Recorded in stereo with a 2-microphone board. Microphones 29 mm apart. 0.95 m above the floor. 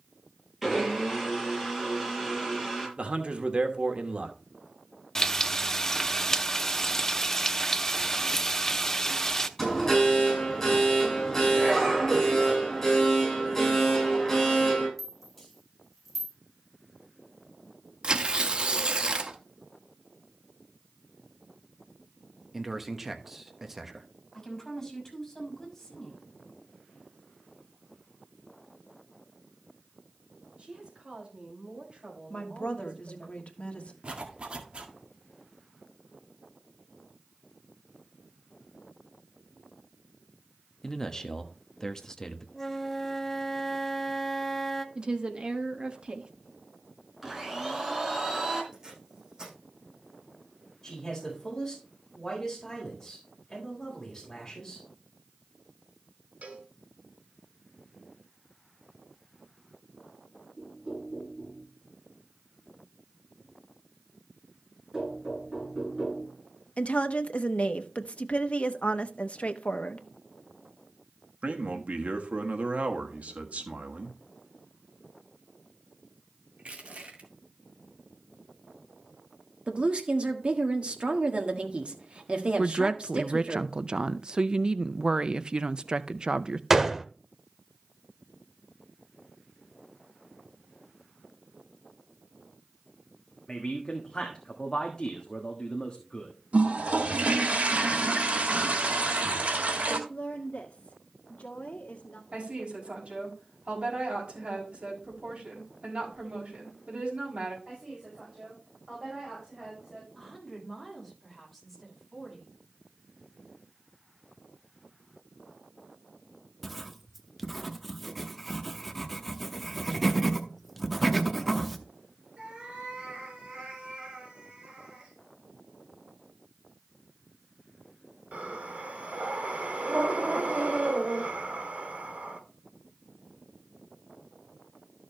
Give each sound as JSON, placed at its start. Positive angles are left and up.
{"t": 0.6, "sound": "a blender", "side_deg": -10, "distance_m": 7.5}
{"t": 3.0, "sound": "a man speaking", "side_deg": -45, "distance_m": 1.4}
{"t": 5.2, "sound": "frying", "side_deg": 20, "distance_m": 0.6}
{"t": 9.6, "sound": "an alarm", "side_deg": 15, "distance_m": 6.5}
{"t": 15.0, "sound": "a rattle", "side_deg": 5, "distance_m": 5.5}
{"t": 18.0, "sound": "tearing paper", "side_deg": -40, "distance_m": 0.9}
{"t": 22.5, "sound": "a man speaking", "side_deg": -10, "distance_m": 1.1}
{"t": 24.3, "sound": "a woman speaking", "side_deg": 15, "distance_m": 5.5}
{"t": 30.6, "sound": "a woman speaking", "side_deg": -40, "distance_m": 5.5}
{"t": 32.3, "sound": "a woman speaking", "side_deg": 55, "distance_m": 1.6}
{"t": 34.0, "sound": "a zipper", "side_deg": -45, "distance_m": 1.8}
{"t": 40.8, "sound": "a man speaking", "side_deg": 20, "distance_m": 1.2}
{"t": 42.5, "sound": "a flute", "side_deg": 10, "distance_m": 0.9}
{"t": 45.0, "sound": "a woman speaking", "side_deg": -40, "distance_m": 1.4}
{"t": 47.2, "sound": "a blender", "side_deg": -10, "distance_m": 3.0}
{"t": 48.7, "sound": "tape being pulled", "side_deg": -25, "distance_m": 8.0}
{"t": 50.8, "sound": "a man speaking", "side_deg": 10, "distance_m": 4.5}
{"t": 56.4, "sound": "a cowbell", "side_deg": -85, "distance_m": 2.5}
{"t": 60.6, "sound": "knocking", "side_deg": -20, "distance_m": 8.0}
{"t": 66.8, "sound": "a woman speaking", "side_deg": 60, "distance_m": 0.8}
{"t": 71.4, "sound": "a man speaking", "side_deg": -65, "distance_m": 1.5}
{"t": 76.6, "sound": "crushing", "side_deg": -65, "distance_m": 2.5}
{"t": 79.7, "sound": "a woman speaking", "side_deg": -50, "distance_m": 1.6}
{"t": 82.6, "sound": "a woman speaking", "side_deg": -35, "distance_m": 0.5}
{"t": 86.7, "sound": "a gunshot", "side_deg": -15, "distance_m": 0.8}
{"t": 93.5, "sound": "a man speaking", "side_deg": 30, "distance_m": 1.5}
{"t": 96.5, "sound": "a toilet flushing", "side_deg": -75, "distance_m": 1.9}
{"t": 100.1, "sound": "a woman speaking", "side_deg": 75, "distance_m": 1.7}
{"t": 102.3, "sound": "a woman speaking", "side_deg": -50, "distance_m": 5.0}
{"t": 107.7, "sound": "a woman speaking", "side_deg": -15, "distance_m": 6.0}
{"t": 110.2, "sound": "a woman speaking", "side_deg": 0, "distance_m": 7.0}
{"t": 116.6, "sound": "writing", "side_deg": 0, "distance_m": 0.9}
{"t": 122.4, "sound": "a cat meowing", "side_deg": -40, "distance_m": 4.0}
{"t": 128.3, "sound": "breathing", "side_deg": -75, "distance_m": 2.5}